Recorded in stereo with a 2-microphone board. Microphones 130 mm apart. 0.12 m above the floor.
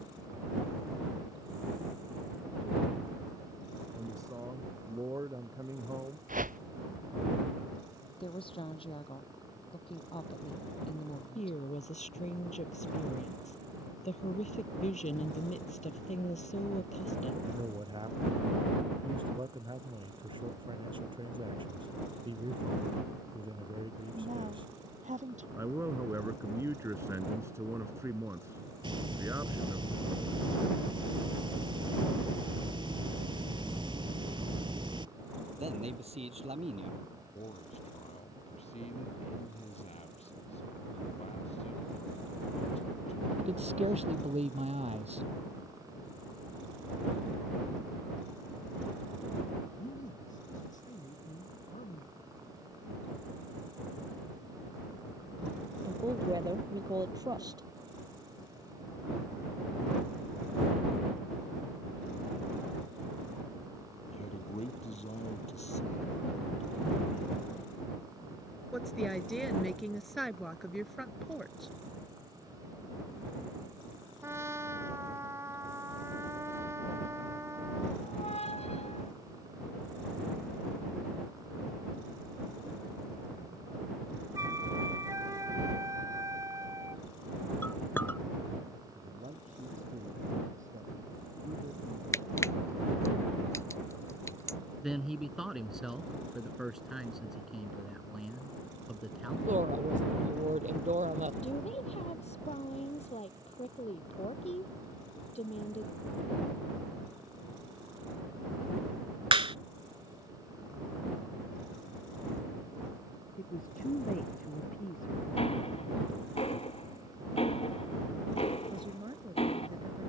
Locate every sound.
4.0 s a man speaking: 25° right (ahead or behind)
6.3 s a whoosh: 80° right
8.2 s a woman speaking: 40° left (ahead or behind)
11.3 s a woman speaking: 60° left (ahead or behind)
17.4 s a man speaking: 35° right (ahead or behind)
24.1 s a woman speaking: 65° right (ahead or behind)
25.6 s a man speaking: 20° right (ahead or behind)
28.8 s a hiss: 35° right (ahead or behind)
35.6 s a man speaking: 50° right (ahead or behind)
37.3 s a man speaking: 50° left (ahead or behind)
43.4 s a man speaking: 50° right (ahead or behind)
49.6 s a man speaking: 70° left (ahead or behind)
55.8 s a woman speaking: 30° right (ahead or behind)
64.1 s a man speaking: 55° left (ahead or behind)
68.7 s a woman speaking: centre (ahead or behind)
74.2 s a trumpet: 20° right (ahead or behind)
78.0 s a squeak: 50° left (ahead or behind)
84.3 s a flute: 25° right (ahead or behind)
87.6 s a clink: 15° left (ahead or behind)
89.0 s a man speaking: 65° right (ahead or behind)
92.1 s crushing: 20° left (ahead or behind)
94.8 s a man speaking: 5° right (ahead or behind)
99.5 s a woman speaking: 65° right (ahead or behind)
101.4 s a woman speaking: 50° left (ahead or behind)
109.3 s a clap: 40° right (ahead or behind)
113.3 s a woman speaking: 80° left
115.4 s ticking: 45° left (ahead or behind)
118.7 s a woman speaking: 35° right (ahead or behind)